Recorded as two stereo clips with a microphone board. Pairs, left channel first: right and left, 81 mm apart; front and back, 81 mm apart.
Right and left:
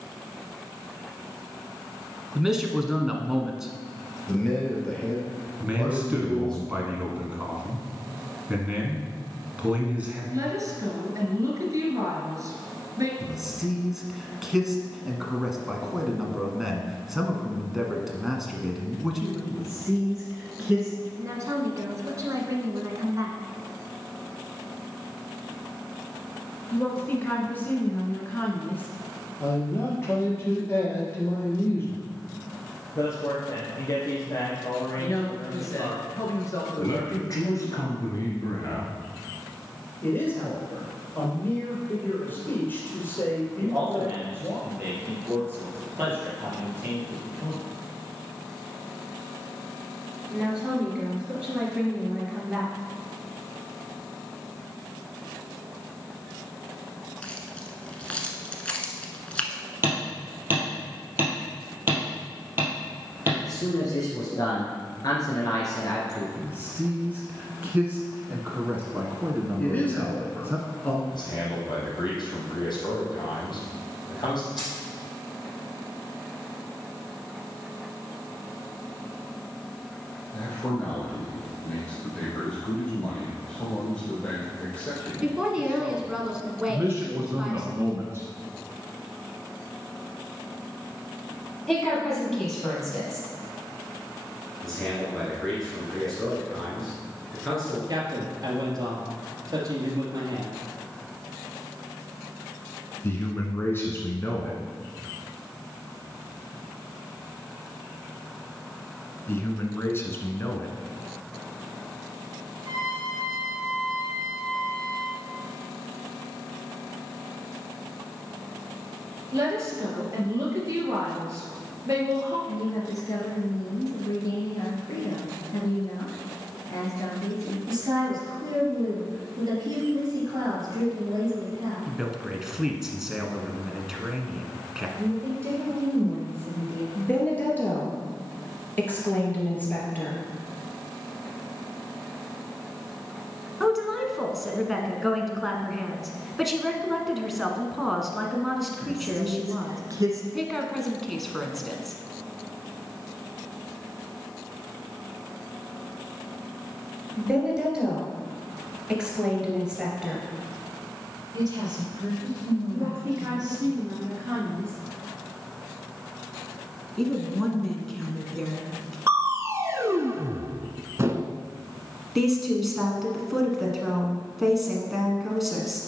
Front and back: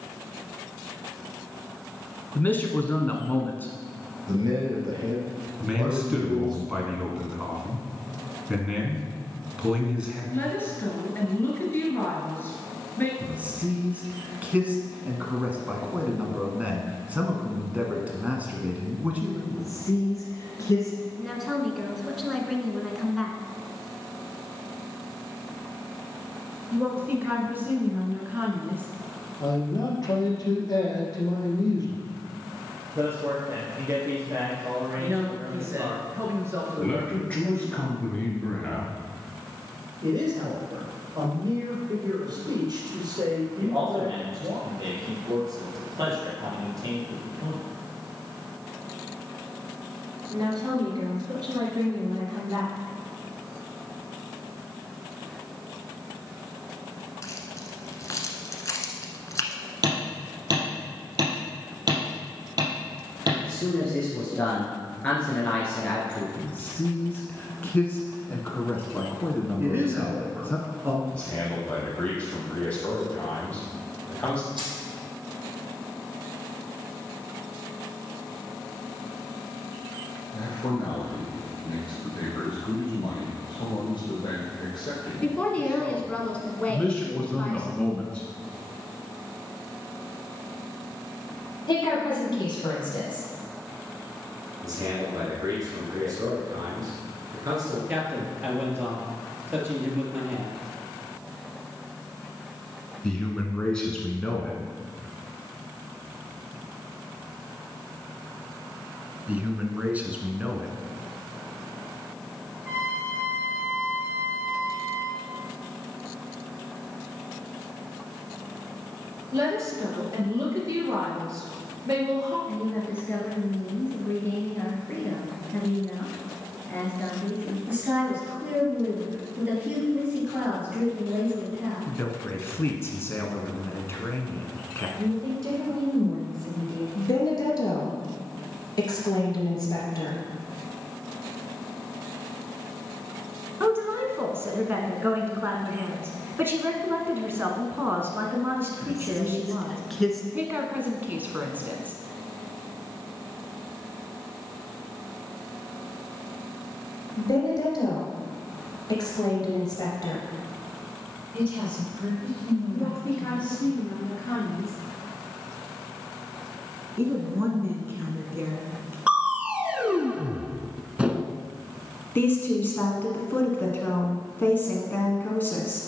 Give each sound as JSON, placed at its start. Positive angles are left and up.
{"t": 2.4, "sound": "a man speaking", "azimuth_deg": 15, "distance_m": 1.1}
{"t": 4.3, "sound": "a man speaking", "azimuth_deg": -170, "distance_m": 3.5}
{"t": 5.6, "sound": "a man speaking", "azimuth_deg": 125, "distance_m": 1.6}
{"t": 10.3, "sound": "a woman speaking", "azimuth_deg": 60, "distance_m": 2.0}
{"t": 13.2, "sound": "a man speaking", "azimuth_deg": 170, "distance_m": 1.4}
{"t": 19.5, "sound": "a man speaking", "azimuth_deg": 15, "distance_m": 1.4}
{"t": 21.2, "sound": "a woman speaking", "azimuth_deg": 90, "distance_m": 1.4}
{"t": 26.7, "sound": "a woman speaking", "azimuth_deg": -135, "distance_m": 1.6}
{"t": 29.4, "sound": "a man speaking", "azimuth_deg": -35, "distance_m": 3.0}
{"t": 33.0, "sound": "a man speaking", "azimuth_deg": -130, "distance_m": 1.9}
{"t": 35.0, "sound": "a man speaking", "azimuth_deg": -130, "distance_m": 2.0}
{"t": 36.8, "sound": "a man speaking", "azimuth_deg": -70, "distance_m": 2.5}
{"t": 40.0, "sound": "a man speaking", "azimuth_deg": -155, "distance_m": 3.0}
{"t": 43.6, "sound": "a man speaking", "azimuth_deg": 150, "distance_m": 3.5}
{"t": 50.3, "sound": "a woman speaking", "azimuth_deg": 165, "distance_m": 3.0}
{"t": 57.2, "sound": "keys jangling", "azimuth_deg": -25, "distance_m": 1.1}
{"t": 59.8, "sound": "hammering", "azimuth_deg": 150, "distance_m": 3.0}
{"t": 63.4, "sound": "a man speaking", "azimuth_deg": -75, "distance_m": 2.5}
{"t": 66.3, "sound": "a man speaking", "azimuth_deg": 45, "distance_m": 1.2}
{"t": 69.6, "sound": "a man speaking", "azimuth_deg": -145, "distance_m": 2.0}
{"t": 71.1, "sound": "a man speaking", "azimuth_deg": -70, "distance_m": 4.0}
{"t": 74.6, "sound": "keys jangling", "azimuth_deg": 175, "distance_m": 4.5}
{"t": 80.3, "sound": "a man speaking", "azimuth_deg": -10, "distance_m": 3.5}
{"t": 85.2, "sound": "a woman speaking", "azimuth_deg": 35, "distance_m": 1.3}
{"t": 86.7, "sound": "a man speaking", "azimuth_deg": 70, "distance_m": 1.4}
{"t": 91.7, "sound": "a woman speaking", "azimuth_deg": -10, "distance_m": 4.0}
{"t": 94.6, "sound": "a man speaking", "azimuth_deg": -175, "distance_m": 2.5}
{"t": 97.9, "sound": "a man speaking", "azimuth_deg": 120, "distance_m": 2.5}
{"t": 103.0, "sound": "a man speaking", "azimuth_deg": -70, "distance_m": 1.2}
{"t": 109.3, "sound": "a man speaking", "azimuth_deg": -125, "distance_m": 1.2}
{"t": 112.6, "sound": "a trumpet", "azimuth_deg": 115, "distance_m": 2.5}
{"t": 119.3, "sound": "a woman speaking", "azimuth_deg": 135, "distance_m": 2.5}
{"t": 122.5, "sound": "a woman speaking", "azimuth_deg": -60, "distance_m": 1.9}
{"t": 127.7, "sound": "a woman speaking", "azimuth_deg": 115, "distance_m": 3.5}
{"t": 131.9, "sound": "a man speaking", "azimuth_deg": 15, "distance_m": 1.1}
{"t": 135.0, "sound": "a woman speaking", "azimuth_deg": 145, "distance_m": 3.0}
{"t": 136.9, "sound": "a woman speaking", "azimuth_deg": -25, "distance_m": 3.0}
{"t": 143.6, "sound": "a woman speaking", "azimuth_deg": 175, "distance_m": 1.3}
{"t": 148.8, "sound": "a man speaking", "azimuth_deg": 85, "distance_m": 1.5}
{"t": 150.3, "sound": "a woman speaking", "azimuth_deg": -175, "distance_m": 1.1}
{"t": 157.2, "sound": "a woman speaking", "azimuth_deg": 10, "distance_m": 2.5}
{"t": 161.3, "sound": "a woman speaking", "azimuth_deg": 125, "distance_m": 4.0}
{"t": 162.7, "sound": "a woman speaking", "azimuth_deg": 35, "distance_m": 1.9}
{"t": 167.0, "sound": "a woman speaking", "azimuth_deg": -175, "distance_m": 1.5}
{"t": 169.1, "sound": "crushing", "azimuth_deg": 115, "distance_m": 0.5}
{"t": 172.2, "sound": "a woman speaking", "azimuth_deg": 10, "distance_m": 1.4}